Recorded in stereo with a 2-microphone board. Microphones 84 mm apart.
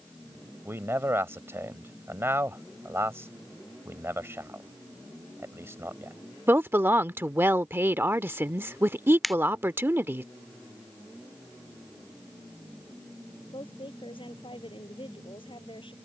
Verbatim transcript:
we never ascertained, and now, alas, we never shall. At least not yet. Both belong to well-paid artisans with equal opportunities. Both bakers and private individuals have their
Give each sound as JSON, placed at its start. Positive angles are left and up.
{"t": 0.7, "sound": "a man speaking", "side_deg": -30}
{"t": 6.5, "sound": "a woman speaking", "side_deg": -25}
{"t": 9.2, "sound": "a finger snap", "side_deg": 0}
{"t": 13.5, "sound": "a woman speaking", "side_deg": 85}